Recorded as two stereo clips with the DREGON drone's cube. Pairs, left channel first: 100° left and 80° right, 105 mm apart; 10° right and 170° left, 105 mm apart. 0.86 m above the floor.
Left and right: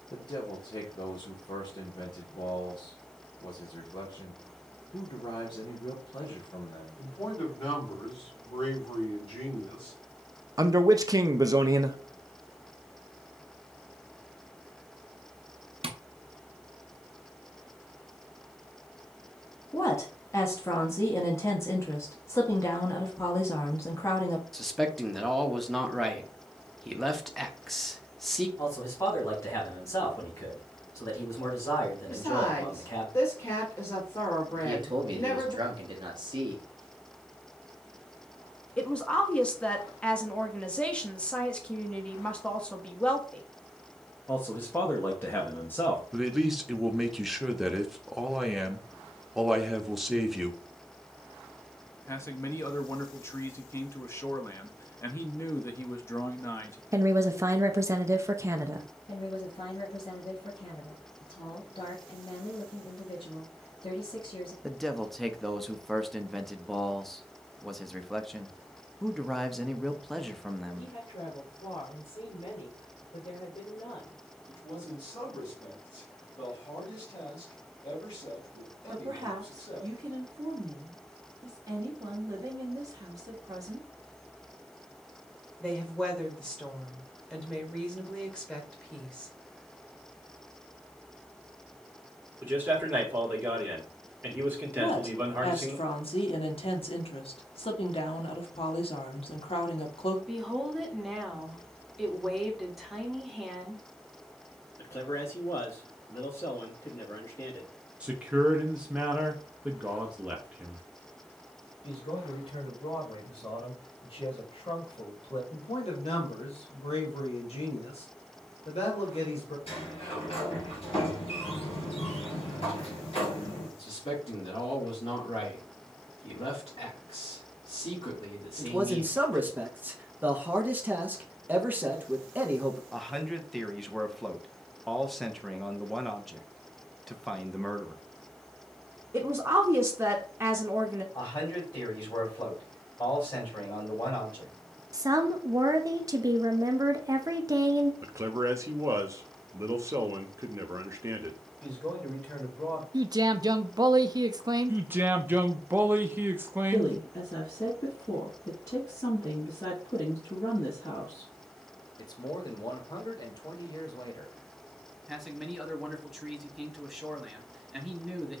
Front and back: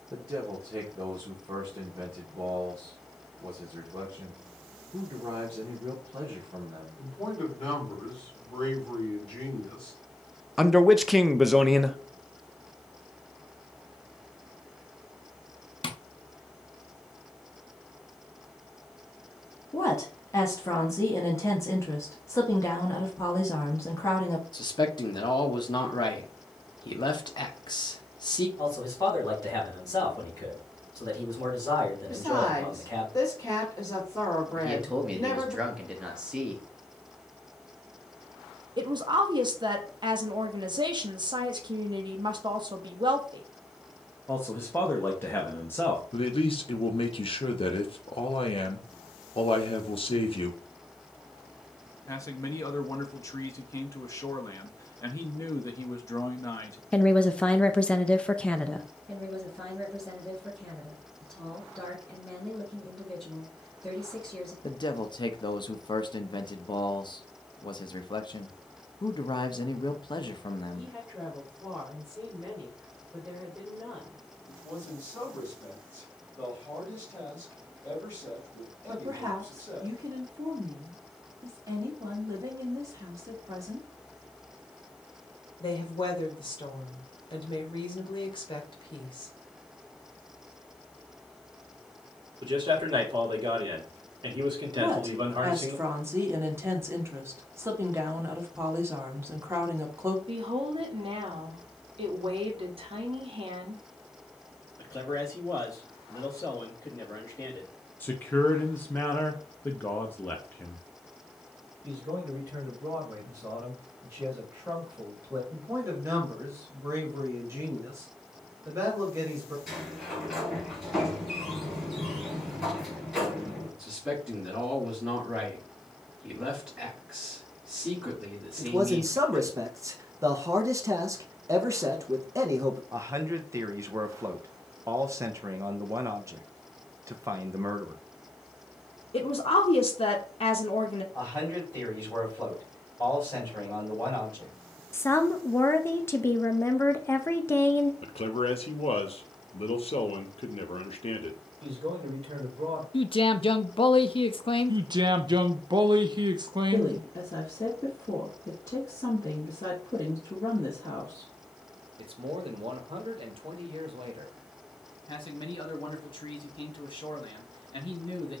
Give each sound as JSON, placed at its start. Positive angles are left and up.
{"t": 0.1, "sound": "a man speaking", "azimuth_deg": 115, "distance_m": 1.3}
{"t": 7.0, "sound": "a man speaking", "azimuth_deg": 70, "distance_m": 3.5}
{"t": 10.6, "sound": "a man speaking", "azimuth_deg": -100, "distance_m": 0.5}
{"t": 15.8, "sound": "tapping", "azimuth_deg": -45, "distance_m": 0.6}
{"t": 19.7, "sound": "a woman speaking", "azimuth_deg": 45, "distance_m": 1.1}
{"t": 24.5, "sound": "a man speaking", "azimuth_deg": 15, "distance_m": 0.9}
{"t": 28.6, "sound": "a man speaking", "azimuth_deg": 45, "distance_m": 2.5}
{"t": 32.1, "sound": "a woman speaking", "azimuth_deg": 45, "distance_m": 3.5}
{"t": 34.6, "sound": "a man speaking", "azimuth_deg": -110, "distance_m": 1.2}
{"t": 38.8, "sound": "a woman speaking", "azimuth_deg": 175, "distance_m": 0.9}
{"t": 44.3, "sound": "a man speaking", "azimuth_deg": 45, "distance_m": 0.9}
{"t": 46.1, "sound": "a man speaking", "azimuth_deg": 10, "distance_m": 0.9}
{"t": 52.1, "sound": "a man speaking", "azimuth_deg": 40, "distance_m": 0.8}
{"t": 56.9, "sound": "a woman speaking", "azimuth_deg": -80, "distance_m": 0.6}
{"t": 59.1, "sound": "a woman speaking", "azimuth_deg": 80, "distance_m": 3.0}
{"t": 64.6, "sound": "a man speaking", "azimuth_deg": 15, "distance_m": 0.7}
{"t": 70.7, "sound": "a woman speaking", "azimuth_deg": 80, "distance_m": 2.0}
{"t": 74.5, "sound": "a man speaking", "azimuth_deg": 50, "distance_m": 3.5}
{"t": 78.9, "sound": "a woman speaking", "azimuth_deg": -130, "distance_m": 1.8}
{"t": 85.6, "sound": "a woman speaking", "azimuth_deg": 20, "distance_m": 1.3}
{"t": 92.4, "sound": "a man speaking", "azimuth_deg": -150, "distance_m": 1.6}
{"t": 94.8, "sound": "a woman speaking", "azimuth_deg": 105, "distance_m": 1.1}
{"t": 100.3, "sound": "a woman speaking", "azimuth_deg": -165, "distance_m": 1.2}
{"t": 104.8, "sound": "a man speaking", "azimuth_deg": 45, "distance_m": 3.5}
{"t": 108.0, "sound": "a man speaking", "azimuth_deg": -25, "distance_m": 0.7}
{"t": 111.8, "sound": "a man speaking", "azimuth_deg": 95, "distance_m": 1.8}
{"t": 115.5, "sound": "a man speaking", "azimuth_deg": 105, "distance_m": 1.4}
{"t": 119.7, "sound": "a sliding door", "azimuth_deg": 80, "distance_m": 3.0}
{"t": 123.8, "sound": "a man speaking", "azimuth_deg": 80, "distance_m": 3.0}
{"t": 128.6, "sound": "a man speaking", "azimuth_deg": -140, "distance_m": 0.8}
{"t": 132.9, "sound": "a man speaking", "azimuth_deg": -170, "distance_m": 0.6}
{"t": 139.1, "sound": "a woman speaking", "azimuth_deg": -10, "distance_m": 0.8}
{"t": 141.1, "sound": "a man speaking", "azimuth_deg": 55, "distance_m": 3.0}
{"t": 144.9, "sound": "a woman speaking", "azimuth_deg": -60, "distance_m": 0.6}
{"t": 148.0, "sound": "a man speaking", "azimuth_deg": -15, "distance_m": 0.8}
{"t": 151.6, "sound": "a man speaking", "azimuth_deg": 180, "distance_m": 1.2}
{"t": 152.9, "sound": "a man speaking", "azimuth_deg": -35, "distance_m": 0.5}
{"t": 154.7, "sound": "a man speaking", "azimuth_deg": -145, "distance_m": 0.7}
{"t": 156.7, "sound": "a woman speaking", "azimuth_deg": 45, "distance_m": 3.5}
{"t": 162.0, "sound": "a man speaking", "azimuth_deg": 145, "distance_m": 1.0}
{"t": 165.1, "sound": "a man speaking", "azimuth_deg": 10, "distance_m": 1.4}